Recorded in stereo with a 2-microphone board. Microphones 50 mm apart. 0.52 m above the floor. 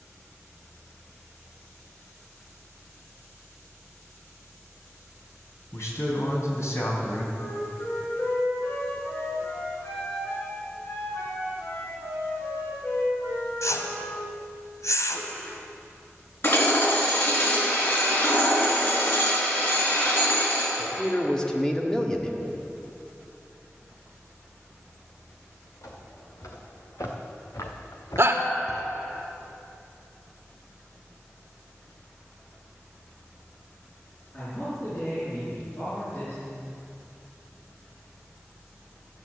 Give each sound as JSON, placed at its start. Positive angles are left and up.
{"t": 5.7, "sound": "a man speaking", "side_deg": 60, "distance_m": 4.0}
{"t": 7.3, "sound": "a flute", "side_deg": 60, "distance_m": 5.0}
{"t": 13.6, "sound": "a whoosh", "side_deg": 80, "distance_m": 1.4}
{"t": 16.4, "sound": "hammering", "side_deg": 50, "distance_m": 6.0}
{"t": 20.7, "sound": "a man speaking", "side_deg": 15, "distance_m": 1.3}
{"t": 25.8, "sound": "footsteps", "side_deg": 70, "distance_m": 3.0}
{"t": 28.2, "sound": "a shout", "side_deg": -50, "distance_m": 1.7}
{"t": 34.3, "sound": "a man speaking", "side_deg": 45, "distance_m": 6.5}